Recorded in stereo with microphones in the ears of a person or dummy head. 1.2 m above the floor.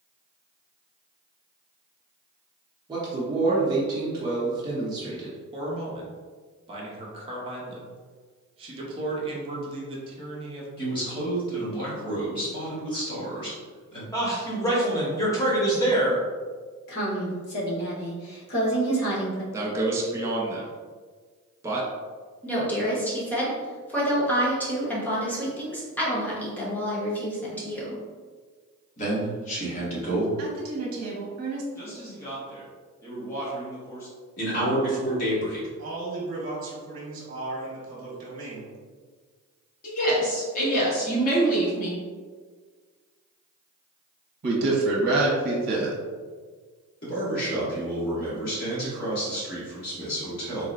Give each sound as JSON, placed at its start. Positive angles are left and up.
{"t": 2.9, "sound": "a man speaking", "side_deg": -20, "distance_m": 0.8}
{"t": 5.5, "sound": "a man speaking", "side_deg": -30, "distance_m": 0.7}
{"t": 10.8, "sound": "a man speaking", "side_deg": 25, "distance_m": 1.7}
{"t": 14.1, "sound": "a man speaking", "side_deg": 20, "distance_m": 0.7}
{"t": 16.9, "sound": "a woman speaking", "side_deg": 60, "distance_m": 1.2}
{"t": 19.5, "sound": "a man speaking", "side_deg": -15, "distance_m": 0.5}
{"t": 22.4, "sound": "a woman speaking", "side_deg": 10, "distance_m": 1.0}
{"t": 29.0, "sound": "a man speaking", "side_deg": 45, "distance_m": 1.1}
{"t": 30.4, "sound": "a woman speaking", "side_deg": -55, "distance_m": 1.2}
{"t": 31.8, "sound": "a man speaking", "side_deg": 15, "distance_m": 0.8}
{"t": 34.4, "sound": "a man speaking", "side_deg": 45, "distance_m": 1.7}
{"t": 35.8, "sound": "a man speaking", "side_deg": -50, "distance_m": 1.2}
{"t": 39.8, "sound": "a woman speaking", "side_deg": 45, "distance_m": 1.3}
{"t": 44.4, "sound": "a man speaking", "side_deg": -55, "distance_m": 1.1}
{"t": 47.0, "sound": "a man speaking", "side_deg": 50, "distance_m": 2.0}